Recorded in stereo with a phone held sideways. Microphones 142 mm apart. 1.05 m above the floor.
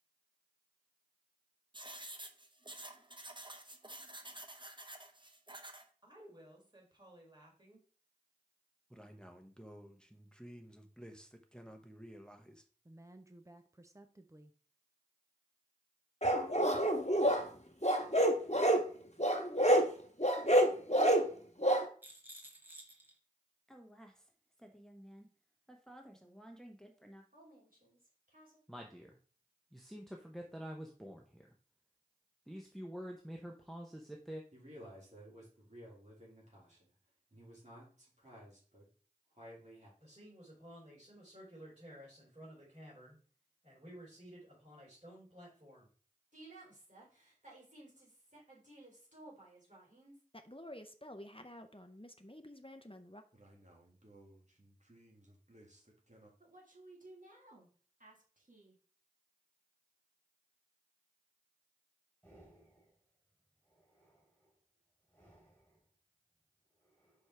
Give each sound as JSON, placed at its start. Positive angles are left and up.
{"t": 1.7, "sound": "writing", "side_deg": -35, "distance_m": 0.7}
{"t": 6.0, "sound": "a woman speaking", "side_deg": -30, "distance_m": 2.0}
{"t": 8.9, "sound": "a man speaking", "side_deg": 5, "distance_m": 0.9}
{"t": 12.8, "sound": "a woman speaking", "side_deg": -20, "distance_m": 0.5}
{"t": 16.2, "sound": "a dog barking", "side_deg": 50, "distance_m": 0.9}
{"t": 22.0, "sound": "a rattle", "side_deg": -15, "distance_m": 1.2}
{"t": 23.7, "sound": "a woman speaking", "side_deg": 5, "distance_m": 1.3}
{"t": 27.3, "sound": "a woman speaking", "side_deg": -80, "distance_m": 3.0}
{"t": 28.7, "sound": "a man speaking", "side_deg": 0, "distance_m": 0.7}
{"t": 34.5, "sound": "a man speaking", "side_deg": -55, "distance_m": 3.5}
{"t": 40.0, "sound": "a man speaking", "side_deg": -45, "distance_m": 4.0}
{"t": 46.3, "sound": "a woman speaking", "side_deg": -60, "distance_m": 3.5}
{"t": 50.3, "sound": "a woman speaking", "side_deg": 40, "distance_m": 0.5}
{"t": 53.3, "sound": "a man speaking", "side_deg": -55, "distance_m": 1.7}
{"t": 56.4, "sound": "a woman speaking", "side_deg": -70, "distance_m": 1.9}
{"t": 62.2, "sound": "breathing", "side_deg": 10, "distance_m": 3.0}